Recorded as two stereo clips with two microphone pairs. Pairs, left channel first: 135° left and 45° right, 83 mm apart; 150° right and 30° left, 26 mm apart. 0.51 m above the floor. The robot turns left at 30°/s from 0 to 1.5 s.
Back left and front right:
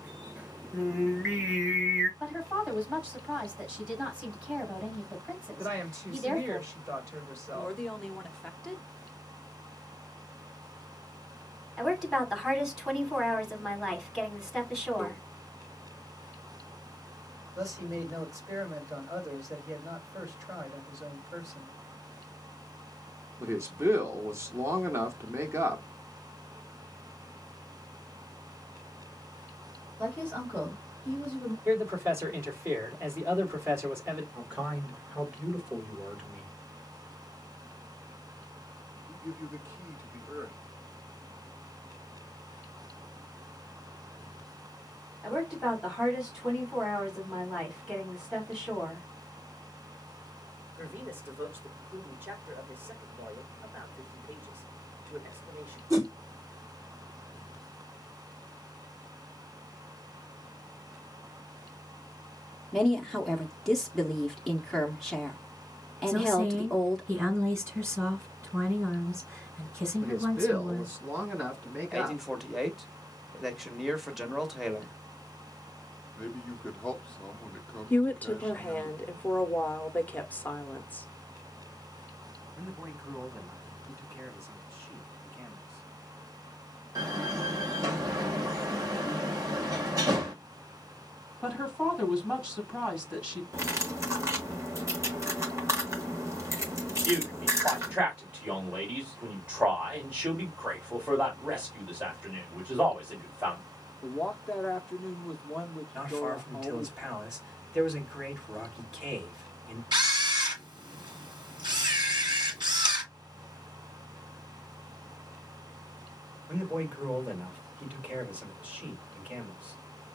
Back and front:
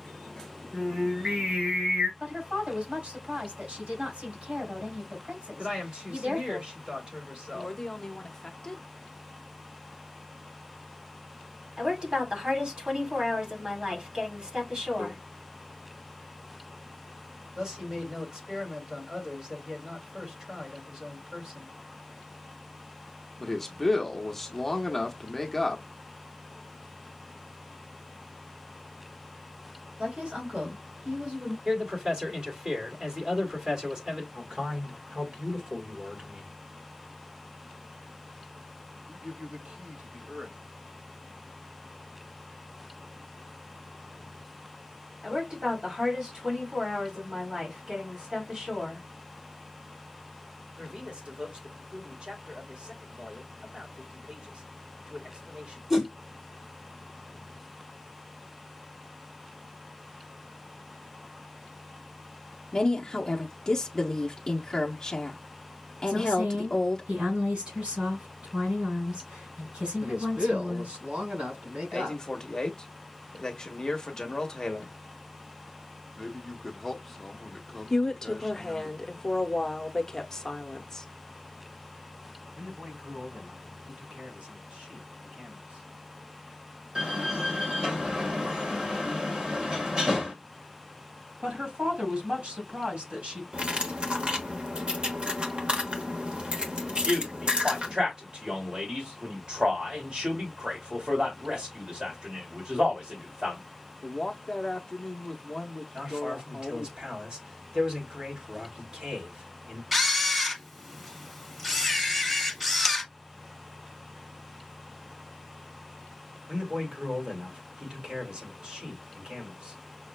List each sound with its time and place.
0.7 s singing: 55° left, 3 m; by 2.1 s 30° left, 3 m
2.2 s a woman speaking: 25° left, 2.5 m
5.6 s a woman speaking: straight ahead, 2.5 m
7.5 s a woman speaking: 160° right, 0.8 m
11.8 s a woman speaking: 40° left, 1.8 m
15.0 s a microwave: 40° left, 2 m
17.6 s a man speaking: 10° right, 1.8 m
23.4 s a man speaking: 70° right, 0.9 m
30.0 s a woman speaking: 15° left, 3 m
31.6 s a man speaking: straight ahead, 1.8 m
34.3 s a man speaking: 35° left, 1.6 m
39.1 s a man speaking: 5° left, 2.0 m
45.2 s a woman speaking: 35° left, 1.9 m
50.8 s a man speaking: 15° left, 1.6 m
55.9 s a whoosh: 30° right, 1.8 m
62.7 s a woman speaking: 145° right, 0.7 m
66.1 s a woman speaking: 15° left, 4 m
70.0 s a man speaking: 25° left, 4 m
71.9 s a man speaking: 135° right, 0.9 m
76.2 s a man speaking: 100° left, 0.8 m
77.9 s a woman speaking: 170° left, 0.8 m
82.5 s a man speaking: 20° left, 3.5 m
87.0 s a door slam: 10° right, 1.6 m
91.4 s a woman speaking: 30° left, 2.5 m
93.5 s cutlery clinking: 5° left, 1.0 m
97.0 s a man speaking: 20° left, 2 m
104.0 s a man speaking: 165° right, 0.7 m
105.9 s a man speaking: 40° left, 1.8 m
109.9 s a camera shutter: 55° right, 1.1 m
116.5 s a man speaking: 25° left, 1.7 m